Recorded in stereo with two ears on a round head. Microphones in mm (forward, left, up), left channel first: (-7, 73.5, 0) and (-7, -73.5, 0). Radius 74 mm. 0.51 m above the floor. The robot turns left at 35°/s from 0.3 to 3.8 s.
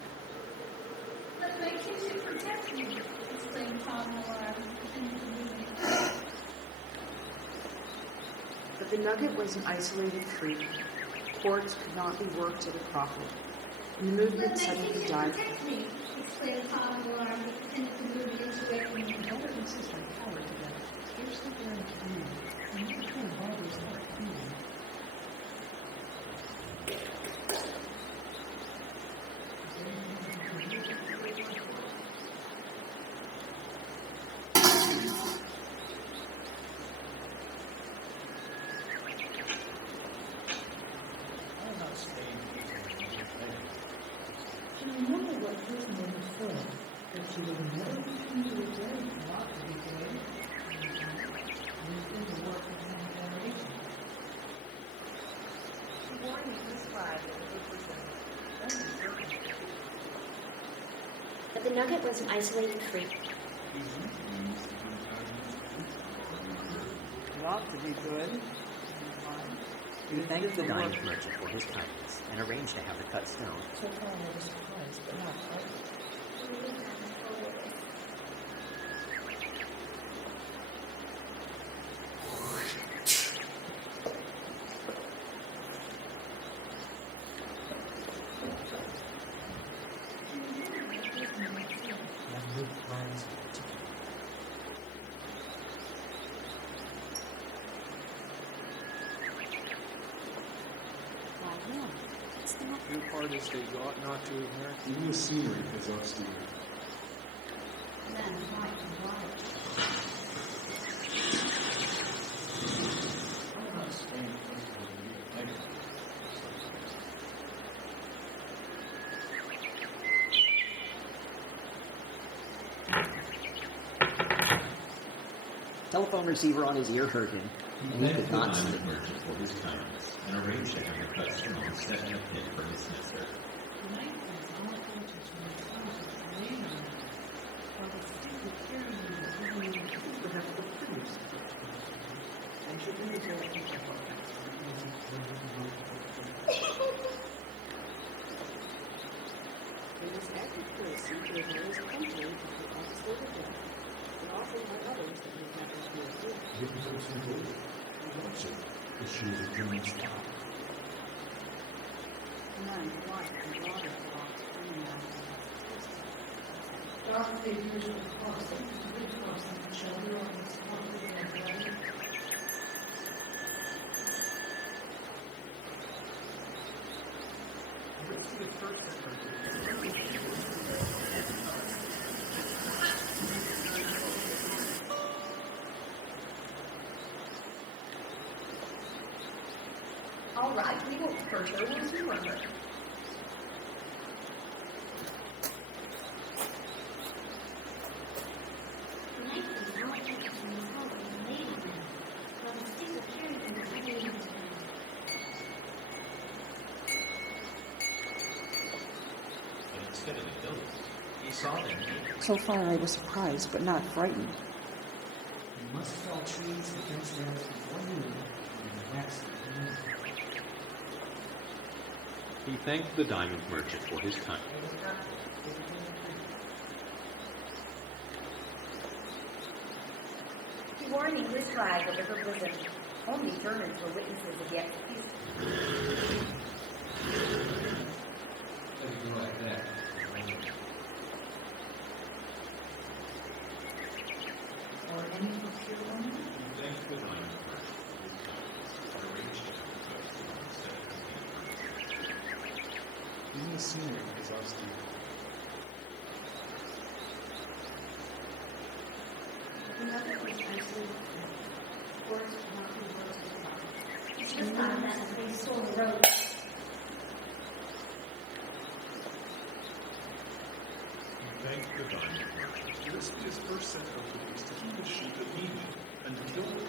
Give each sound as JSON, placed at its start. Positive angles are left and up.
{"t": 1.4, "sound": "a woman speaking", "azimuth_deg": 80, "distance_m": 10.0}
{"t": 5.8, "sound": "breathing", "side_deg": 20, "distance_m": 0.9}
{"t": 8.8, "sound": "a woman speaking", "side_deg": -25, "distance_m": 1.5}
{"t": 14.3, "sound": "a woman speaking", "side_deg": 65, "distance_m": 5.5}
{"t": 19.2, "sound": "a woman speaking", "side_deg": -5, "distance_m": 2.5}
{"t": 23.7, "sound": "a cupboard door", "side_deg": 85, "distance_m": 6.5}
{"t": 26.9, "sound": "a clap", "side_deg": -15, "distance_m": 8.0}
{"t": 29.6, "sound": "a man speaking", "side_deg": 65, "distance_m": 9.5}
{"t": 34.5, "sound": "dishes clattering", "side_deg": -20, "distance_m": 0.5}
{"t": 39.4, "sound": "ticking", "side_deg": -10, "distance_m": 1.3}
{"t": 41.6, "sound": "a man speaking", "side_deg": -35, "distance_m": 3.0}
{"t": 44.7, "sound": "a woman speaking", "side_deg": -20, "distance_m": 2.5}
{"t": 49.2, "sound": "a woman speaking", "side_deg": -50, "distance_m": 3.0}
{"t": 56.1, "sound": "a woman speaking", "side_deg": -20, "distance_m": 3.0}
{"t": 58.7, "sound": "a clink", "side_deg": 0, "distance_m": 7.0}
{"t": 61.5, "sound": "a woman speaking", "side_deg": -30, "distance_m": 1.6}
{"t": 63.7, "sound": "a man speaking", "side_deg": 45, "distance_m": 9.0}
{"t": 67.3, "sound": "a woman speaking", "side_deg": -15, "distance_m": 1.2}
{"t": 70.1, "sound": "a man speaking", "side_deg": -15, "distance_m": 0.6}
{"t": 73.7, "sound": "a woman speaking", "side_deg": -35, "distance_m": 2.0}
{"t": 76.4, "sound": "a woman speaking", "side_deg": -15, "distance_m": 7.0}
{"t": 82.2, "sound": "throat clearing", "side_deg": 0, "distance_m": 6.0}
{"t": 83.7, "sound": "footsteps", "side_deg": 30, "distance_m": 1.0}
{"t": 90.2, "sound": "a woman speaking", "side_deg": 55, "distance_m": 6.5}
{"t": 92.3, "sound": "a man speaking", "side_deg": 5, "distance_m": 2.0}
{"t": 97.2, "sound": "a squeak", "side_deg": -25, "distance_m": 1.5}
{"t": 101.4, "sound": "a woman speaking", "side_deg": -35, "distance_m": 0.8}
{"t": 102.9, "sound": "a man speaking", "side_deg": 0, "distance_m": 0.6}
{"t": 104.8, "sound": "a man speaking", "side_deg": -45, "distance_m": 4.0}
{"t": 108.0, "sound": "a woman speaking", "side_deg": -50, "distance_m": 4.0}
{"t": 109.4, "sound": "breathing", "side_deg": 80, "distance_m": 4.0}
{"t": 113.5, "sound": "a man speaking", "side_deg": -25, "distance_m": 5.0}
{"t": 120.0, "sound": "a bird", "side_deg": -75, "distance_m": 0.7}
{"t": 122.9, "sound": "a cupboard door", "side_deg": 10, "distance_m": 0.7}
{"t": 125.9, "sound": "a man speaking", "side_deg": 25, "distance_m": 0.7}
{"t": 127.8, "sound": "a man speaking", "side_deg": 30, "distance_m": 9.0}
{"t": 133.8, "sound": "a woman speaking", "side_deg": -65, "distance_m": 3.0}
{"t": 140.0, "sound": "a man speaking", "side_deg": -55, "distance_m": 5.5}
{"t": 146.5, "sound": "a giggle", "side_deg": 50, "distance_m": 1.4}
{"t": 150.0, "sound": "a woman speaking", "side_deg": -45, "distance_m": 1.7}
{"t": 156.5, "sound": "a man speaking", "side_deg": -45, "distance_m": 4.5}
{"t": 162.6, "sound": "a woman speaking", "side_deg": -25, "distance_m": 1.7}
{"t": 167.1, "sound": "a man speaking", "side_deg": 60, "distance_m": 9.5}
{"t": 172.0, "sound": "a bell", "side_deg": -5, "distance_m": 0.7}
{"t": 178.0, "sound": "a man speaking", "side_deg": 10, "distance_m": 3.0}
{"t": 179.4, "sound": "frying", "side_deg": -50, "distance_m": 1.8}
{"t": 184.9, "sound": "a guitar", "side_deg": -35, "distance_m": 1.0}
{"t": 190.3, "sound": "a woman speaking", "side_deg": 30, "distance_m": 3.0}
{"t": 195.0, "sound": "footsteps", "side_deg": -70, "distance_m": 1.3}
{"t": 199.2, "sound": "a woman speaking", "side_deg": 40, "distance_m": 6.0}
{"t": 205.1, "sound": "a clink", "side_deg": 85, "distance_m": 8.0}
{"t": 209.7, "sound": "a man speaking", "side_deg": 5, "distance_m": 5.0}
{"t": 212.2, "sound": "a woman speaking", "side_deg": -20, "distance_m": 0.8}
{"t": 215.6, "sound": "a man speaking", "side_deg": 5, "distance_m": 3.5}
{"t": 222.5, "sound": "a man speaking", "side_deg": -5, "distance_m": 0.9}
{"t": 224.5, "sound": "a man speaking", "side_deg": 65, "distance_m": 8.0}
{"t": 230.8, "sound": "a woman speaking", "side_deg": -15, "distance_m": 3.0}
{"t": 235.2, "sound": "a sliding door", "side_deg": -85, "distance_m": 1.9}
{"t": 238.8, "sound": "a man speaking", "side_deg": 35, "distance_m": 5.0}
{"t": 244.9, "sound": "a woman speaking", "side_deg": 50, "distance_m": 2.5}
{"t": 246.3, "sound": "a man speaking", "side_deg": 80, "distance_m": 5.0}
{"t": 253.3, "sound": "a man speaking", "side_deg": -55, "distance_m": 2.5}
{"t": 259.7, "sound": "a woman speaking", "side_deg": 30, "distance_m": 4.0}
{"t": 264.2, "sound": "a woman speaking", "side_deg": 50, "distance_m": 10.0}
{"t": 266.0, "sound": "breaking glass", "side_deg": -5, "distance_m": 2.0}
{"t": 271.2, "sound": "a man speaking", "side_deg": 65, "distance_m": 2.0}
{"t": 272.8, "sound": "a man speaking", "side_deg": -70, "distance_m": 4.0}